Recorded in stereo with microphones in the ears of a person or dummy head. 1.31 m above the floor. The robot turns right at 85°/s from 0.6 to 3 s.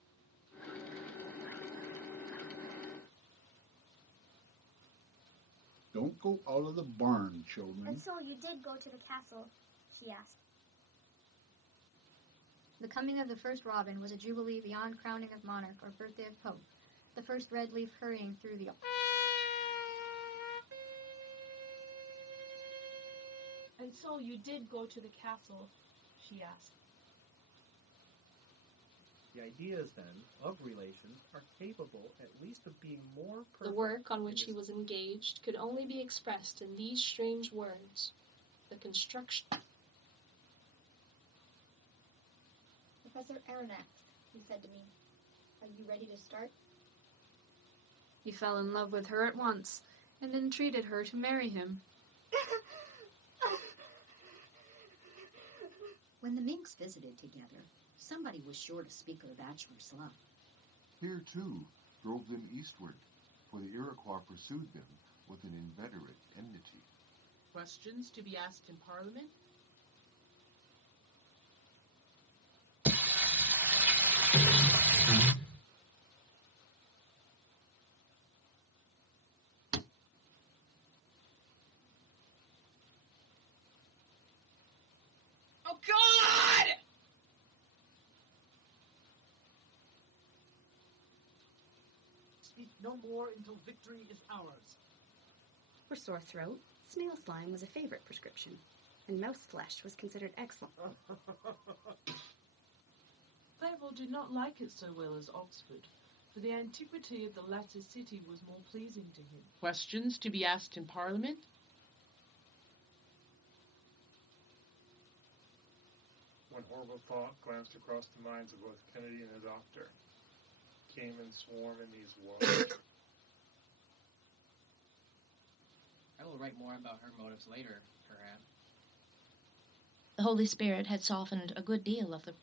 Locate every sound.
5.9 s a man speaking: 65° right (ahead or behind), 1.0 m
7.8 s a woman speaking: 10° right (ahead or behind), 1.1 m
12.8 s a woman speaking: 65° right (ahead or behind), 0.8 m
18.8 s a trumpet: 55° left (ahead or behind), 0.5 m
20.7 s a violin: 75° right (ahead or behind), 1.5 m
23.8 s a woman speaking: 60° right (ahead or behind), 1.4 m
29.3 s a man speaking: 50° right (ahead or behind), 0.7 m
33.6 s a woman speaking: 25° right (ahead or behind), 1.2 m
39.5 s a splash: 35° right (ahead or behind), 0.8 m
43.0 s a woman speaking: 70° right (ahead or behind), 1.9 m
48.2 s a woman speaking: 70° right (ahead or behind), 0.7 m
52.3 s a gasp: 40° right (ahead or behind), 0.7 m
56.2 s a woman speaking: 60° right (ahead or behind), 1.4 m
61.0 s a man speaking: 25° right (ahead or behind), 0.7 m
67.5 s a woman speaking: 70° right (ahead or behind), 1.0 m
72.8 s singing: 5° right (ahead or behind), 1.1 m
74.3 s an explosion: 10° left (ahead or behind), 1.2 m
79.7 s a thud: 60° right (ahead or behind), 2.5 m
85.7 s a shout: 55° right (ahead or behind), 1.5 m
92.4 s a man speaking: 75° right (ahead or behind), 1.0 m
95.9 s a woman speaking: 50° right (ahead or behind), 0.8 m
100.8 s laughter: 70° right (ahead or behind), 0.7 m
102.1 s a snare drum: 65° right (ahead or behind), 1.9 m
103.6 s a woman speaking: 75° right (ahead or behind), 1.4 m
109.6 s a woman speaking: centre (ahead or behind), 0.7 m
116.5 s a man speaking: 70° right (ahead or behind), 1.9 m
122.4 s a cough: 45° right (ahead or behind), 0.5 m
126.2 s a man speaking: 35° right (ahead or behind), 1.4 m
130.2 s a woman speaking: centre (ahead or behind), 0.6 m